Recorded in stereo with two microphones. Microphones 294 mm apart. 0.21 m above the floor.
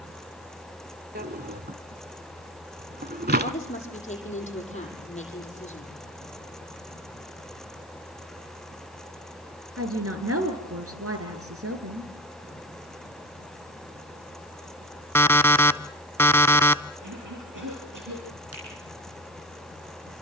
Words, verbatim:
All this must be taken into account in making decisions. I do not know, of course, why the house is open.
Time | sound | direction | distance
1.1 | a drawer | 30° right (ahead or behind) | 0.9 m
3.4 | a woman speaking | 20° left (ahead or behind) | 6.5 m
9.8 | a woman speaking | 45° right (ahead or behind) | 3.5 m
15.2 | an alarm clock | 10° left (ahead or behind) | 0.5 m
17.0 | a cough | 75° right (ahead or behind) | 4.5 m
18.5 | a finger snap | 50° right (ahead or behind) | 6.5 m